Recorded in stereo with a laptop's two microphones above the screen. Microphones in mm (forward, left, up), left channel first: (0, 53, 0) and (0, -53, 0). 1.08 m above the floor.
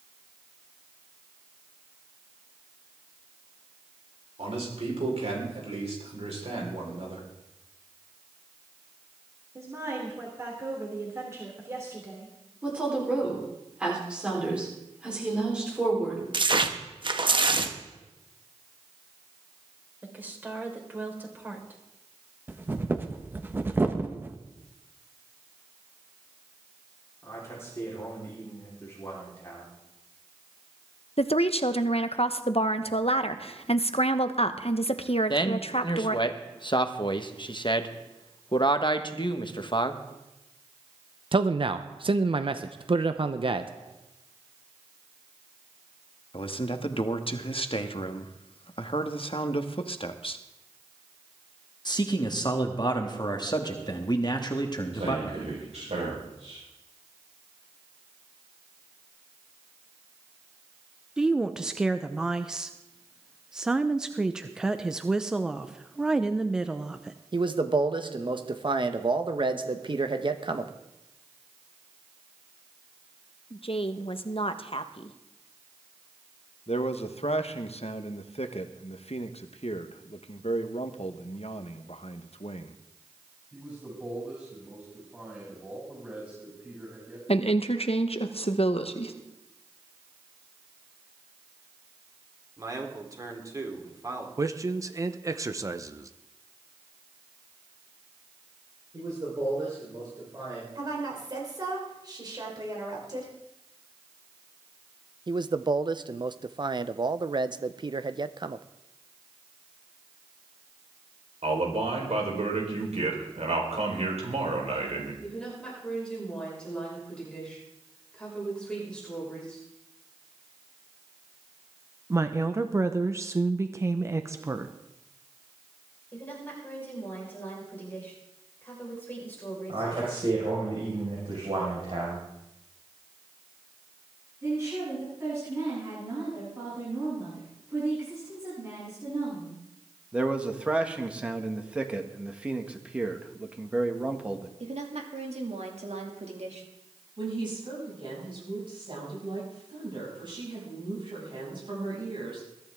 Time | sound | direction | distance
4.4 | a man speaking | 70° right (ahead or behind) | 4.5 m
9.6 | a woman speaking | 25° right (ahead or behind) | 3 m
12.6 | a woman speaking | 10° right (ahead or behind) | 4 m
16.3 | tearing paper | 45° right (ahead or behind) | 1.1 m
20.0 | a woman speaking | 15° right (ahead or behind) | 4 m
22.5 | breathing | 20° right (ahead or behind) | 1.3 m
27.2 | a man speaking | 25° left (ahead or behind) | 4 m
31.2 | a woman speaking | 60° left (ahead or behind) | 0.9 m
35.3 | a man speaking | 45° left (ahead or behind) | 1.2 m
41.3 | a man speaking | 50° right (ahead or behind) | 0.6 m
46.3 | a man speaking | 55° left (ahead or behind) | 1.3 m
51.9 | a man speaking | 40° left (ahead or behind) | 1.5 m
54.9 | a man speaking | 85° right | 4.5 m
61.2 | a woman speaking | 5° right (ahead or behind) | 0.6 m
67.3 | a man speaking | 45° right (ahead or behind) | 1.0 m
73.5 | a woman speaking | 55° left (ahead or behind) | 1.1 m
76.7 | a man speaking | 65° left (ahead or behind) | 1.0 m
83.5 | a man speaking | 15° right (ahead or behind) | 7 m
87.3 | a woman speaking | 60° left (ahead or behind) | 1.0 m
92.6 | a man speaking | 30° right (ahead or behind) | 3.5 m
94.4 | a man speaking | 30° right (ahead or behind) | 0.7 m
98.9 | a man speaking | 35° right (ahead or behind) | 4 m
100.8 | a woman speaking | 40° right (ahead or behind) | 3.5 m
105.3 | a man speaking | 40° right (ahead or behind) | 0.6 m
111.4 | a man speaking | 75° right (ahead or behind) | 4.5 m
115.2 | a woman speaking | 5° left (ahead or behind) | 5.5 m
122.1 | a woman speaking | 25° right (ahead or behind) | 0.8 m
126.1 | a woman speaking | 15° left (ahead or behind) | 5 m
129.7 | a man speaking | 50° right (ahead or behind) | 5 m
134.4 | a woman speaking | 25° right (ahead or behind) | 8.5 m
140.1 | a man speaking | 10° right (ahead or behind) | 1.7 m
144.6 | a woman speaking | 75° right (ahead or behind) | 2.5 m
147.2 | a woman speaking | 50° right (ahead or behind) | 6.5 m